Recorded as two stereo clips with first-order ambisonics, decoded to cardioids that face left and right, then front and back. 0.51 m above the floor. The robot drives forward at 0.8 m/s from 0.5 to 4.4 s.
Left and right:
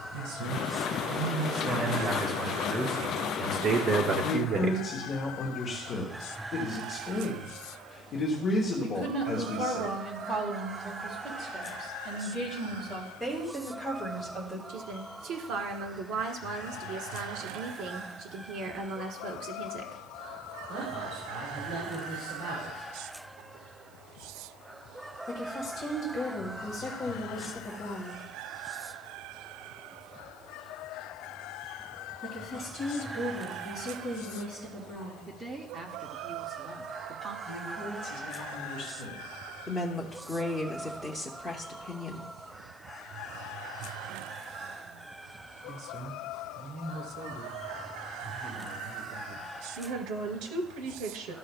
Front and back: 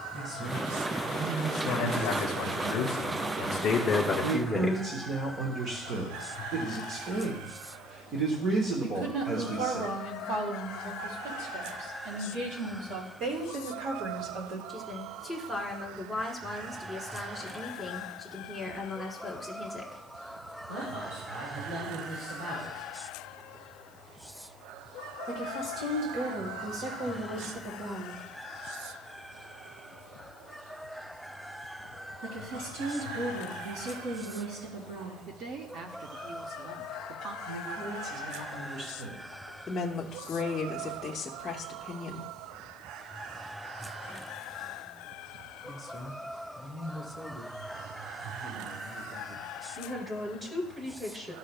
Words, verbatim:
Stayed there but a few days. Is now understood. It is explained. It is reasonable, as we say. In following Zechariah's footsteps and engaging himself. They have been the coverings of the. She's been too far among the wise ones to be astonished at anything she can hear among us folks at Hintock. Well, I have nothing to about it. Like a festooned girdle encircling the waist of a bride. Like a festooned girdle encircling the waist of a bride. The day after the Eagles left, the Pomp is now understood. The men looked grave as if they suppressed opinion. You have drawn two pretty pictures.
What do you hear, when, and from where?
0.1 s a man speaking: 110° right, 2 m; by 2.1 s 140° right, 2.5 m
1.6 s a man speaking: 10° right, 2.5 m; by 4.8 s 100° right, 0.8 m
4.2 s a man speaking: 130° left, 1.1 m; by 9.8 s 135° left, 1.2 m
8.8 s a woman speaking: 170° right, 3 m
13.2 s a woman speaking: 170° left, 1.7 m
14.7 s a woman speaking: 90° right, 1.4 m
20.7 s a man speaking: 155° right, 5 m
25.3 s a woman speaking: 145° left, 1.6 m
32.2 s a woman speaking: 160° left, 4 m
35.3 s a woman speaking: 165° right, 0.8 m
37.5 s a man speaking: 140° left, 1.9 m
39.7 s a woman speaking: 35° left, 0.8 m
45.6 s a man speaking: 115° right, 1.2 m
49.8 s a woman speaking: 105° right, 2 m